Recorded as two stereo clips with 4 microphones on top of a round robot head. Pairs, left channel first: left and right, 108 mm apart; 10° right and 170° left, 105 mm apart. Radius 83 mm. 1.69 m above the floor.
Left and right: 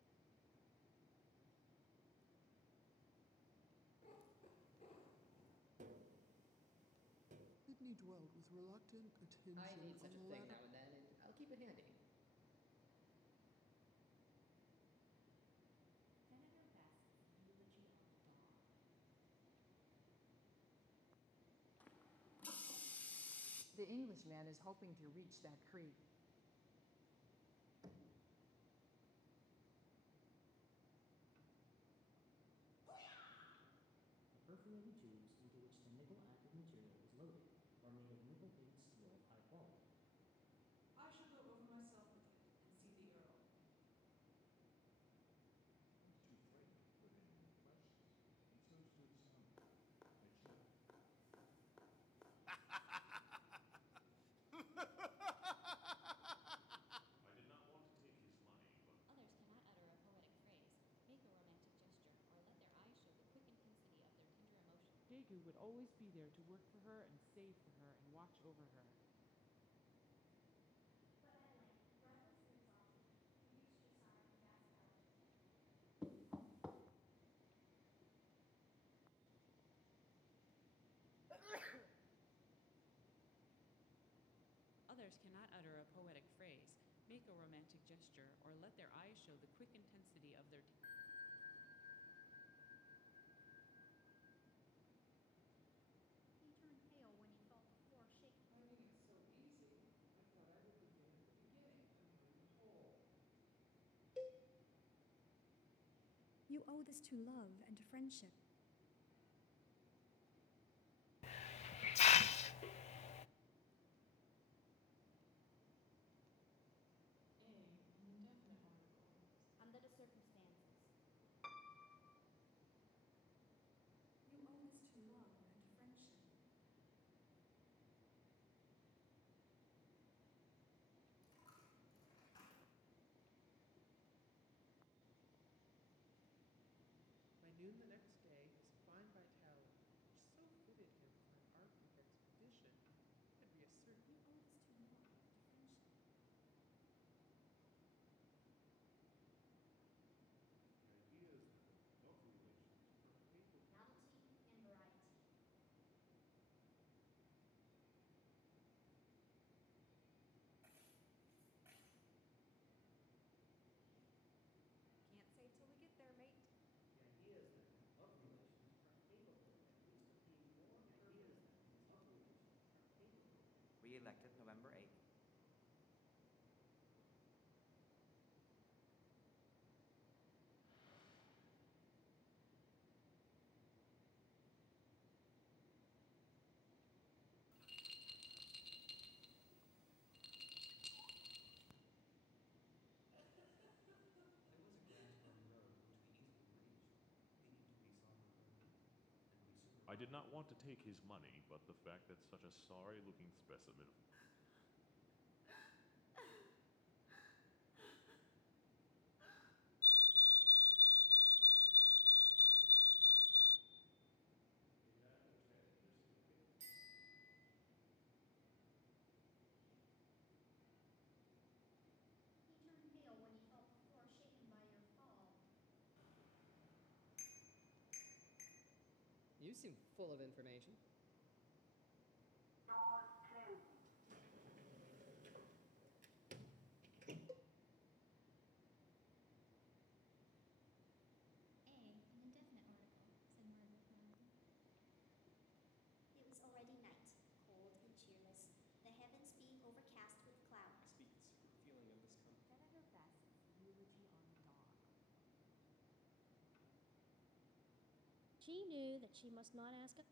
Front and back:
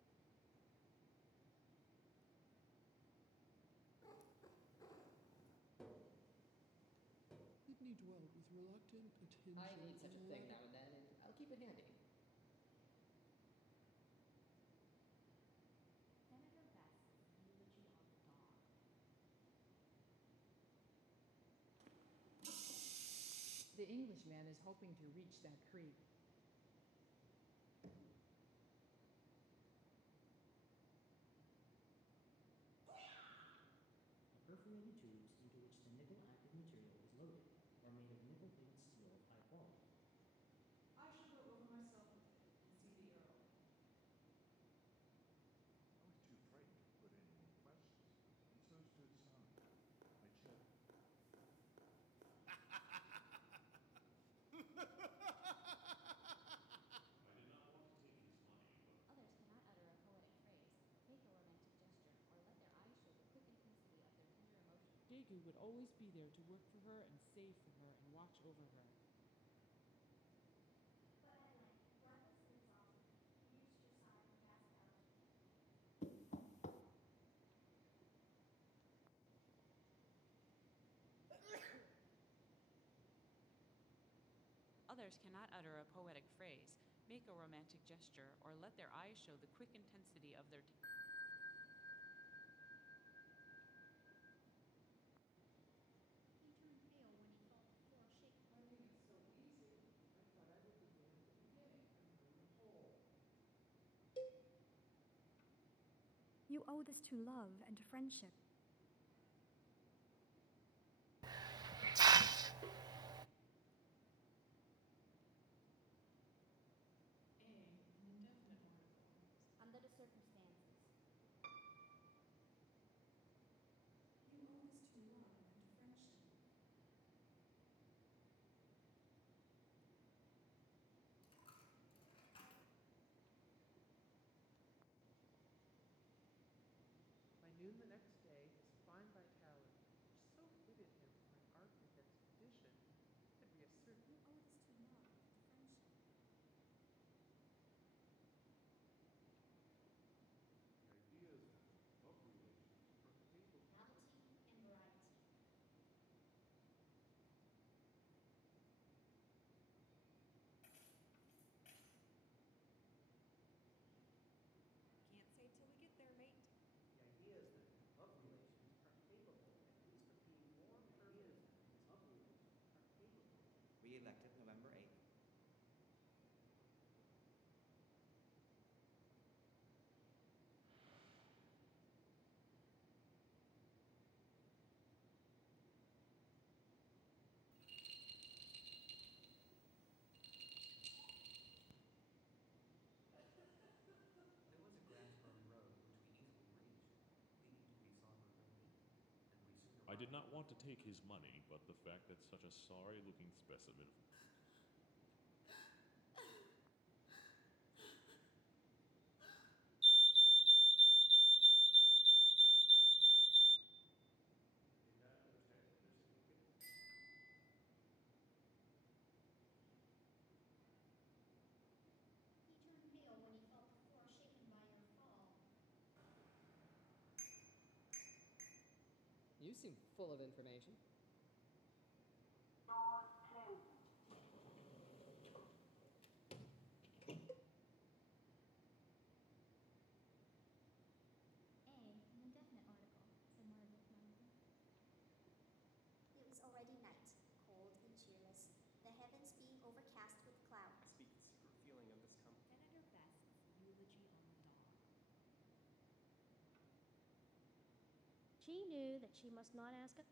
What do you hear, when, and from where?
4.0 s a cat meowing: 40° left, 3 m
5.8 s tapping: 95° right, 0.9 m
7.7 s a woman speaking: 150° right, 1.0 m
9.6 s a man speaking: 55° right, 3 m
16.3 s a woman speaking: 95° right, 3 m
21.8 s a running tap: 165° left, 1.7 m
23.7 s a woman speaking: 155° right, 0.9 m
27.8 s knocking: 145° right, 2.5 m
32.9 s a shout: 145° left, 9 m
34.3 s a man speaking: 35° right, 2.5 m
41.0 s a woman speaking: 130° right, 7 m
46.0 s a man speaking: 90° left, 2.5 m
49.6 s dripping: 170° left, 3.5 m
52.5 s laughter: 175° right, 1.5 m
57.2 s a man speaking: straight behind, 6.5 m
59.1 s a woman speaking: 120° right, 3 m
65.1 s a woman speaking: 10° right, 0.6 m
71.2 s a woman speaking: 25° left, 9.5 m
76.0 s knocking: 5° right, 1.1 m
81.3 s a sneeze: 170° right, 1.7 m
84.9 s a woman speaking: 75° left, 1.1 m
90.8 s a bell: 45° left, 1.0 m
96.4 s a woman speaking: 165° left, 2 m
98.5 s a woman speaking: 120° right, 5.5 m
104.2 s a cowbell: 5° right, 1.6 m
106.5 s a woman speaking: 65° left, 0.5 m
111.2 s a hiss: 115° left, 0.5 m
117.4 s a woman speaking: 30° right, 4.5 m
119.6 s a woman speaking: 125° left, 1.6 m
121.4 s a piano: straight behind, 1.5 m
124.3 s a woman speaking: 165° right, 8 m
131.2 s a dropped coin: 25° left, 4.5 m
137.4 s a woman speaking: 95° right, 2.5 m
144.1 s a woman speaking: 105° left, 4 m
150.8 s a man speaking: 95° right, 4.5 m
153.7 s a woman speaking: 20° left, 7.5 m
160.6 s keys jangling: 15° right, 6 m
165.0 s a woman speaking: 5° right, 2 m
166.9 s a man speaking: 50° left, 7 m
170.8 s a man speaking: 85° right, 6 m
173.8 s a man speaking: 165° left, 3 m
180.6 s a whoosh: 135° left, 4.5 m
187.5 s a rattle: 175° right, 2.5 m
193.1 s a giggle: 115° right, 8 m
194.5 s a man speaking: 95° left, 6.5 m
199.9 s a man speaking: 5° right, 0.9 m
204.1 s crying: 10° left, 1.7 m
209.8 s a fire alarm: 90° left, 0.6 m
214.7 s a man speaking: 60° left, 6.5 m
216.6 s a bicycle bell: 105° right, 7.5 m
222.5 s a woman speaking: 15° left, 8.5 m
226.0 s a bicycle bell: 105° left, 7.5 m
229.4 s a man speaking: 60° right, 1.0 m
232.7 s a sliding door: 60° right, 0.8 m
237.3 s a cowbell: 60° right, 0.5 m
241.7 s a woman speaking: 90° right, 2.5 m
246.2 s a woman speaking: 110° left, 4 m
250.8 s a man speaking: 60° left, 2.5 m
252.5 s a woman speaking: 20° right, 2 m
258.4 s a woman speaking: 105° right, 0.5 m